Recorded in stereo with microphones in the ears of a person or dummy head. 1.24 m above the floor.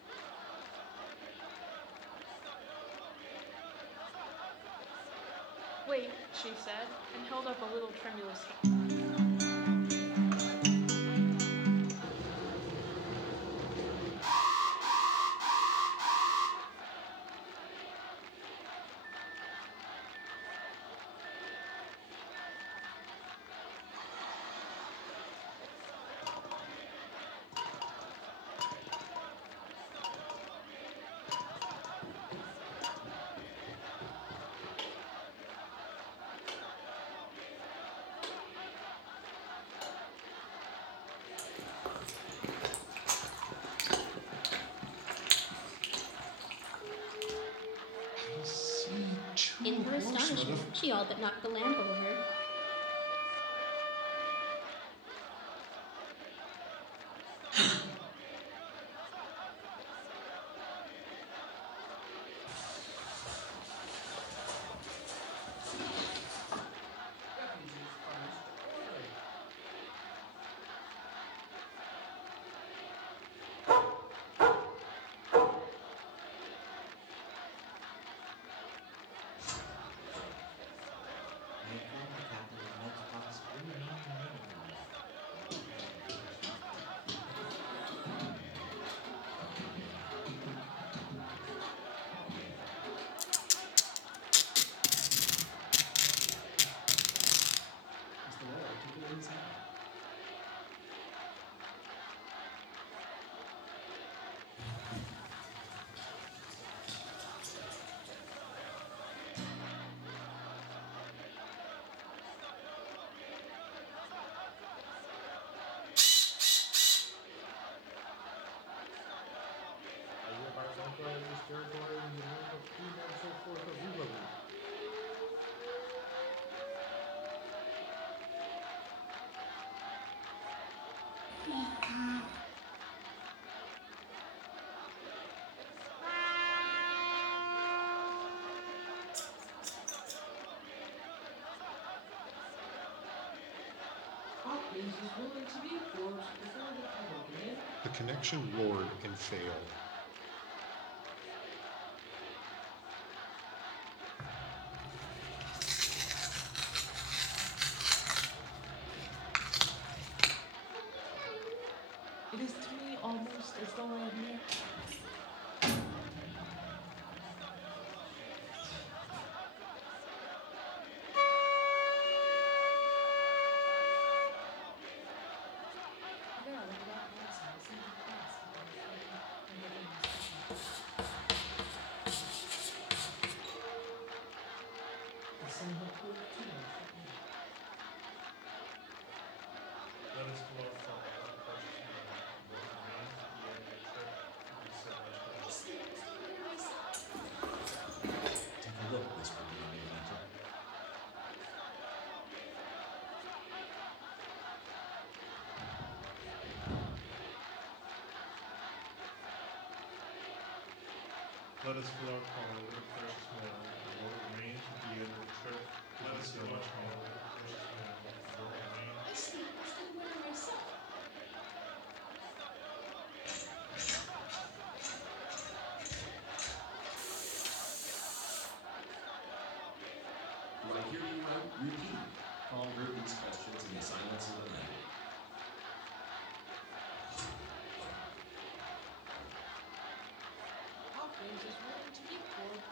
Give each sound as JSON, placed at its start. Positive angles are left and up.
{"t": 5.9, "sound": "a woman speaking", "side_deg": -5, "distance_m": 0.6}
{"t": 8.6, "sound": "a guitar", "side_deg": -70, "distance_m": 0.8}
{"t": 12.0, "sound": "boiling", "side_deg": -30, "distance_m": 4.5}
{"t": 14.2, "sound": "an alarm", "side_deg": -25, "distance_m": 4.0}
{"t": 19.0, "sound": "a microwave", "side_deg": -5, "distance_m": 4.0}
{"t": 23.8, "sound": "laughter", "side_deg": -50, "distance_m": 2.5}
{"t": 26.2, "sound": "knocking", "side_deg": 85, "distance_m": 0.5}
{"t": 32.0, "sound": "running footsteps", "side_deg": -55, "distance_m": 3.0}
{"t": 34.8, "sound": "chopping", "side_deg": 5, "distance_m": 4.5}
{"t": 41.4, "sound": "chewing", "side_deg": -50, "distance_m": 0.8}
{"t": 46.8, "sound": "an alarm", "side_deg": -35, "distance_m": 4.0}
{"t": 48.2, "sound": "a man speaking", "side_deg": -40, "distance_m": 1.6}
{"t": 49.6, "sound": "a woman speaking", "side_deg": 30, "distance_m": 0.6}
{"t": 51.6, "sound": "a flute", "side_deg": 20, "distance_m": 1.1}
{"t": 57.5, "sound": "a gasp", "side_deg": -70, "distance_m": 1.1}
{"t": 62.5, "sound": "footsteps", "side_deg": -35, "distance_m": 2.0}
{"t": 65.6, "sound": "a drawer", "side_deg": 20, "distance_m": 1.2}
{"t": 67.3, "sound": "a woman speaking", "side_deg": -55, "distance_m": 2.5}
{"t": 73.7, "sound": "a dog barking", "side_deg": -70, "distance_m": 2.0}
{"t": 79.4, "sound": "a cupboard door", "side_deg": 15, "distance_m": 3.0}
{"t": 81.6, "sound": "a man speaking", "side_deg": -25, "distance_m": 2.5}
{"t": 83.5, "sound": "a man speaking", "side_deg": -5, "distance_m": 1.3}
{"t": 85.5, "sound": "running footsteps", "side_deg": -5, "distance_m": 5.0}
{"t": 87.3, "sound": "singing", "side_deg": -30, "distance_m": 3.5}
{"t": 93.2, "sound": "tape being pulled", "side_deg": 65, "distance_m": 0.5}
{"t": 98.2, "sound": "a man speaking", "side_deg": 45, "distance_m": 2.5}
{"t": 104.6, "sound": "running footsteps", "side_deg": 20, "distance_m": 1.5}
{"t": 109.3, "sound": "a guitar", "side_deg": -70, "distance_m": 0.5}
{"t": 116.0, "sound": "a drill", "side_deg": -80, "distance_m": 2.0}
{"t": 120.2, "sound": "a man speaking", "side_deg": 35, "distance_m": 0.8}
{"t": 124.5, "sound": "an explosion", "side_deg": 55, "distance_m": 2.5}
{"t": 131.3, "sound": "a child speaking", "side_deg": -10, "distance_m": 0.6}
{"t": 136.0, "sound": "a trumpet", "side_deg": -65, "distance_m": 2.0}
{"t": 139.1, "sound": "scissors", "side_deg": -45, "distance_m": 2.5}
{"t": 144.4, "sound": "a woman speaking", "side_deg": -5, "distance_m": 4.5}
{"t": 147.8, "sound": "a man speaking", "side_deg": -50, "distance_m": 0.7}
{"t": 154.2, "sound": "tearing paper", "side_deg": 0, "distance_m": 0.8}
{"t": 160.6, "sound": "singing", "side_deg": -35, "distance_m": 3.0}
{"t": 162.3, "sound": "a woman speaking", "side_deg": 10, "distance_m": 0.9}
{"t": 164.5, "sound": "a door slam", "side_deg": -40, "distance_m": 2.5}
{"t": 171.1, "sound": "a flute", "side_deg": 60, "distance_m": 0.6}
{"t": 176.4, "sound": "a woman speaking", "side_deg": -10, "distance_m": 1.3}
{"t": 180.0, "sound": "writing", "side_deg": 35, "distance_m": 0.7}
{"t": 183.4, "sound": "a clink", "side_deg": -5, "distance_m": 4.5}
{"t": 185.4, "sound": "a woman speaking", "side_deg": -10, "distance_m": 1.2}
{"t": 190.1, "sound": "a man speaking", "side_deg": -65, "distance_m": 2.5}
{"t": 195.4, "sound": "a woman speaking", "side_deg": -80, "distance_m": 2.5}
{"t": 196.9, "sound": "chewing", "side_deg": -25, "distance_m": 1.5}
{"t": 198.6, "sound": "a man speaking", "side_deg": 70, "distance_m": 2.0}
{"t": 205.4, "sound": "breathing", "side_deg": -10, "distance_m": 2.5}
{"t": 211.6, "sound": "a man speaking", "side_deg": -40, "distance_m": 3.0}
{"t": 216.0, "sound": "a man speaking", "side_deg": 70, "distance_m": 2.0}
{"t": 219.0, "sound": "a woman speaking", "side_deg": 85, "distance_m": 1.7}
{"t": 223.2, "sound": "a squeak", "side_deg": 40, "distance_m": 0.9}
{"t": 227.0, "sound": "a hiss", "side_deg": -50, "distance_m": 2.5}
{"t": 230.6, "sound": "a man speaking", "side_deg": -75, "distance_m": 2.5}
{"t": 236.9, "sound": "a cupboard door", "side_deg": 5, "distance_m": 3.5}
{"t": 240.9, "sound": "a woman speaking", "side_deg": -30, "distance_m": 1.5}